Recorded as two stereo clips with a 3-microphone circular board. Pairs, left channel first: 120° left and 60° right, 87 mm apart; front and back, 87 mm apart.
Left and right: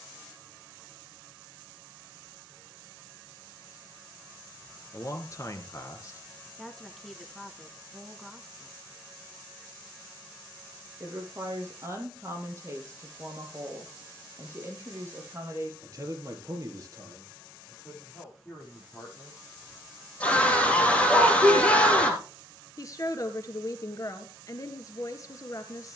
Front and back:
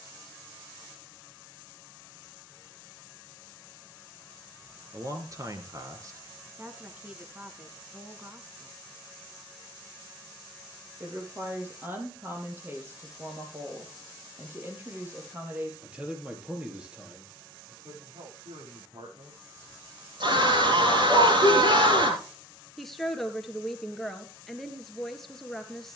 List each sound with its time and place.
4.9 s a man speaking: 150° left, 1.9 m
6.6 s a woman speaking: 155° right, 1.2 m
11.0 s a woman speaking: 115° right, 3.5 m
15.8 s a man speaking: 105° right, 3.5 m
17.7 s a man speaking: 150° right, 6.5 m
20.2 s a scream: 165° right, 3.5 m
22.8 s a woman speaking: 85° left, 1.9 m